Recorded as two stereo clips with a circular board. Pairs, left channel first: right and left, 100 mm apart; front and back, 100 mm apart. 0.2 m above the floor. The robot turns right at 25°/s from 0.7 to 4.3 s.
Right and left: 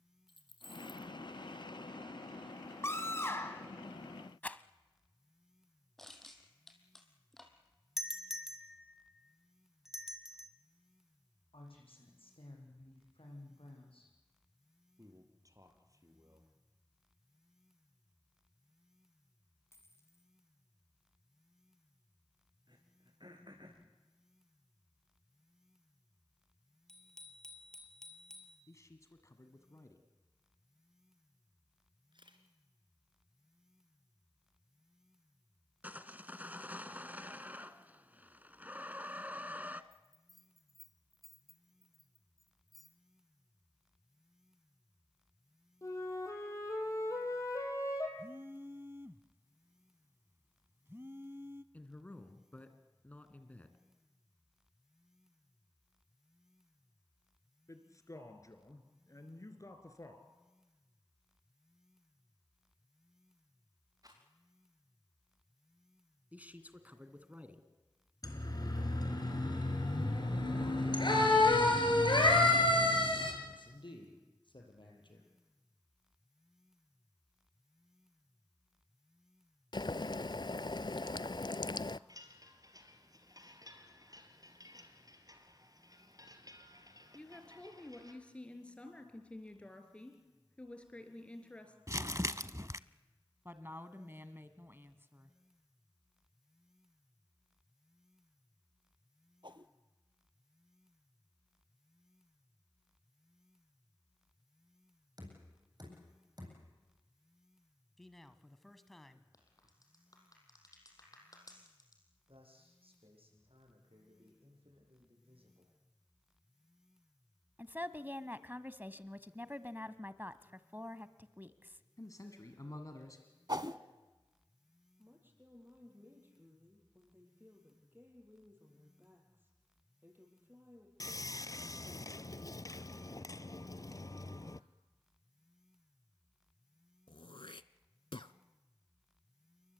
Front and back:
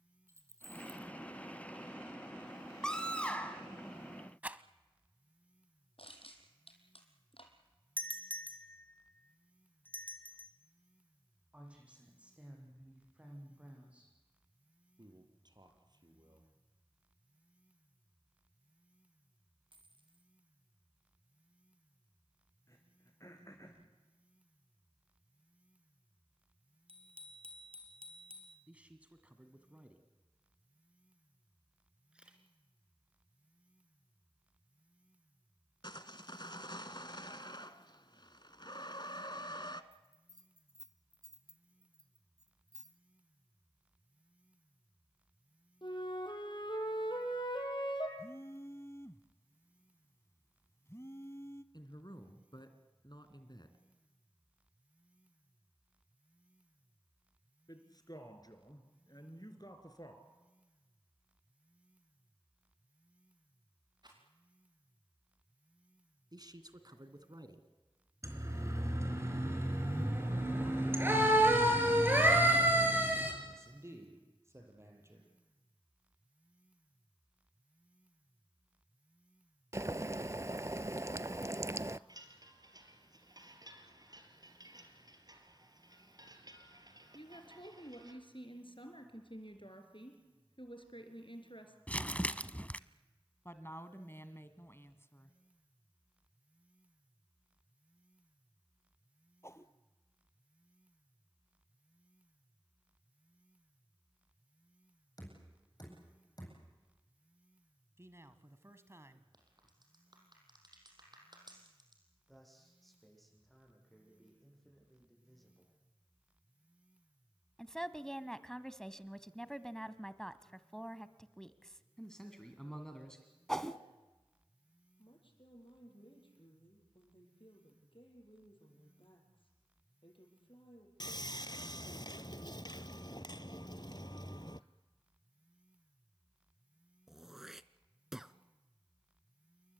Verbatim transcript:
Archer sat staring beneath frowning brows. We will talk, if you will. These sheets were covered with writing. In her room, but not in bed. It's gone, John, and you've got the phone. These sheets were covered with writing. Yes, indeed, said the manager. You have told me what you see in summer, continued Dorothy, who was greatly interested. But now the man made no answer. She now, for the first time. Thus, space and time appear to be infinitely divisible. And so began that conversation which had never been out of my thoughts for four hectic weeks. And the century, among others. Much they'll mind me truly, when they feel the gay wings on their backs. They do fly away.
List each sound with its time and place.
0.3 s keys jangling: 120° right, 4 m; by 1.1 s 110° right, 4 m
2.8 s a scream: 75° right, 1.3 m; by 3.7 s 55° right, 1.3 m
4.4 s a rattle: 135° right, 0.7 m
6.0 s crushing: 5° right, 3 m
8.0 s a doorbell: 15° left, 2 m
11.5 s a woman speaking: 105° right, 9 m
15.0 s a man speaking: 140° left, 4 m
19.7 s a dropped coin: 150° right, 5.5 m
22.7 s throat clearing: 55° left, 5 m
26.9 s a bicycle bell: 175° right, 3 m
28.7 s a man speaking: 115° right, 1.7 m
32.1 s a camera shutter: 100° left, 3 m
35.8 s sawing: 20° left, 1.0 m
39.9 s a bell: straight behind, 1.5 m
45.8 s a flute: 35° right, 3.5 m
48.2 s a phone buzzing: 40° left, 0.8 m
51.7 s a man speaking: 20° right, 2.5 m
57.7 s a man speaking: 40° right, 3 m
64.0 s a rattle: 140° left, 7 m
66.3 s a man speaking: 160° left, 2.5 m
68.2 s a siren: 130° right, 3.5 m; by 73.3 s 110° right, 6 m
73.4 s a man speaking: 120° right, 5.5 m
79.7 s boiling: 125° right, 0.5 m
82.1 s a chime: 135° left, 2.5 m
87.1 s a woman speaking: 15° right, 3.5 m
91.9 s crumpling: 65° left, 0.6 m
93.5 s a woman speaking: 40° left, 1.6 m
99.4 s a whoosh: 60° left, 1.1 m
105.2 s knocking: 45° left, 8.5 m
108.0 s a man speaking: 175° right, 1.5 m
109.3 s a crack: 140° right, 5 m
112.3 s a man speaking: 90° left, 8.5 m
117.6 s a woman speaking: 75° left, 1.0 m
122.0 s a man speaking: 80° right, 2.0 m
123.5 s a whoosh: 85° left, 0.9 m
125.0 s a woman speaking: 25° left, 6.5 m
131.0 s sawing: 40° right, 0.7 m
137.1 s throat clearing: 95° right, 0.7 m